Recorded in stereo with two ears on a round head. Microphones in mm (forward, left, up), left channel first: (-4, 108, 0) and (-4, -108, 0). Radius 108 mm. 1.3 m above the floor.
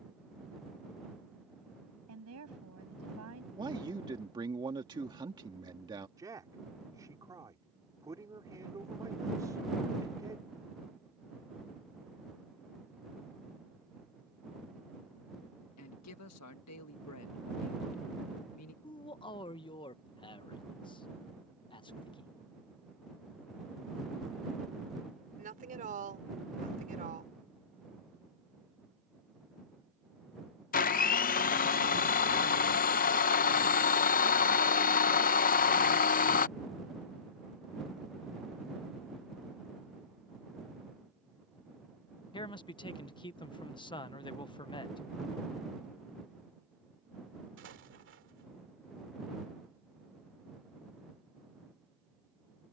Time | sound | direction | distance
2.1 | a woman speaking | 70° right (ahead or behind) | ?
3.6 | a man speaking | 20° right (ahead or behind) | ?
6.2 | a man speaking | 15° right (ahead or behind) | ?
15.8 | a woman speaking | 70° left (ahead or behind) | ?
18.8 | a man speaking | 20° left (ahead or behind) | ?
25.4 | a woman speaking | 35° right (ahead or behind) | ?
30.7 | a blender | 35° left (ahead or behind) | ?
42.3 | a man speaking | 20° left (ahead or behind) | ?
47.6 | an explosion | 55° right (ahead or behind) | ?